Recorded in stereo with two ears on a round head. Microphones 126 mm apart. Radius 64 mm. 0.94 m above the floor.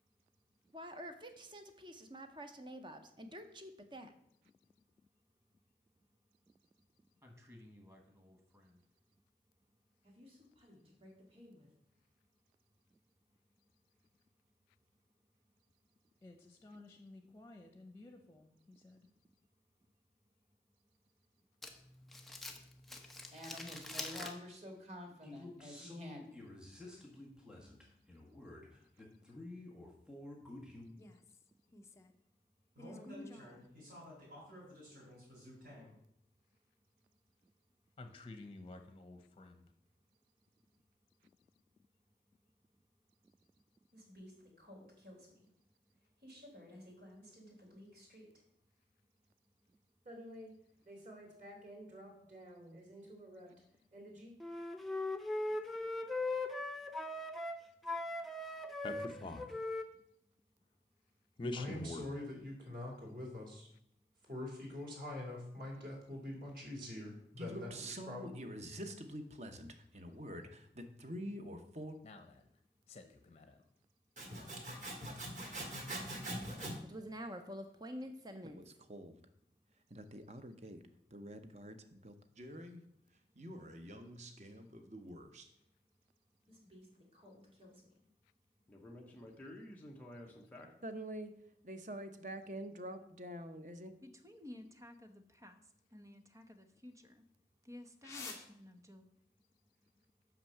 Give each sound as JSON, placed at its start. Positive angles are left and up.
{"t": 0.7, "sound": "a woman speaking", "side_deg": -35, "distance_m": 0.7}
{"t": 7.2, "sound": "a man speaking", "side_deg": -20, "distance_m": 1.3}
{"t": 10.0, "sound": "a woman speaking", "side_deg": -45, "distance_m": 2.0}
{"t": 16.2, "sound": "a woman speaking", "side_deg": 15, "distance_m": 0.7}
{"t": 21.6, "sound": "crumpling", "side_deg": 0, "distance_m": 0.9}
{"t": 23.3, "sound": "a woman speaking", "side_deg": -45, "distance_m": 1.7}
{"t": 25.2, "sound": "a man speaking", "side_deg": -5, "distance_m": 1.6}
{"t": 31.0, "sound": "a woman speaking", "side_deg": 20, "distance_m": 0.6}
{"t": 32.8, "sound": "a man speaking", "side_deg": -80, "distance_m": 4.0}
{"t": 38.0, "sound": "a man speaking", "side_deg": 35, "distance_m": 0.8}
{"t": 43.9, "sound": "a woman speaking", "side_deg": -75, "distance_m": 3.5}
{"t": 50.0, "sound": "a woman speaking", "side_deg": -50, "distance_m": 2.5}
{"t": 54.4, "sound": "a flute", "side_deg": 0, "distance_m": 0.5}
{"t": 58.8, "sound": "a man speaking", "side_deg": 35, "distance_m": 0.8}
{"t": 61.5, "sound": "a man speaking", "side_deg": -65, "distance_m": 3.0}
{"t": 67.4, "sound": "a man speaking", "side_deg": -50, "distance_m": 0.9}
{"t": 72.0, "sound": "a man speaking", "side_deg": 45, "distance_m": 0.7}
{"t": 74.2, "sound": "sawing", "side_deg": -50, "distance_m": 1.7}
{"t": 76.8, "sound": "a woman speaking", "side_deg": -30, "distance_m": 0.5}
{"t": 78.4, "sound": "a man speaking", "side_deg": -45, "distance_m": 0.6}
{"t": 82.3, "sound": "a man speaking", "side_deg": -50, "distance_m": 0.9}
{"t": 86.5, "sound": "a woman speaking", "side_deg": -45, "distance_m": 2.5}
{"t": 88.7, "sound": "a man speaking", "side_deg": 10, "distance_m": 0.9}
{"t": 90.8, "sound": "a woman speaking", "side_deg": -55, "distance_m": 0.7}
{"t": 94.0, "sound": "a woman speaking", "side_deg": -25, "distance_m": 0.8}
{"t": 98.0, "sound": "a whoosh", "side_deg": 20, "distance_m": 1.7}